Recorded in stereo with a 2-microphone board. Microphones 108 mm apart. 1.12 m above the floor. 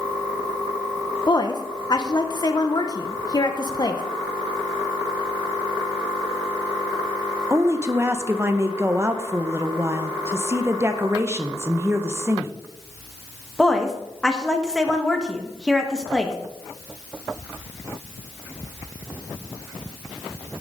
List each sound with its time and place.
1.3 s a woman speaking: 40° left (ahead or behind), 0.8 m
7.5 s a woman speaking: 25° right (ahead or behind), 0.8 m
13.6 s a woman speaking: 5° left (ahead or behind), 1.4 m